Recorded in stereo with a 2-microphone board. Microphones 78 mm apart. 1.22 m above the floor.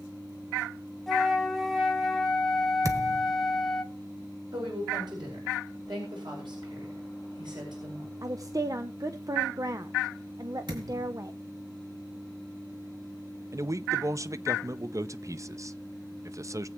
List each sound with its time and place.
1.1 s a flute: 5° left (ahead or behind), 1.3 m
2.8 s a thud: 45° right (ahead or behind), 1.6 m
4.5 s a woman speaking: 70° right (ahead or behind), 7 m
8.2 s a woman speaking: 45° right (ahead or behind), 0.7 m
10.7 s a thud: 75° right (ahead or behind), 5 m
13.5 s a man speaking: 40° right (ahead or behind), 0.6 m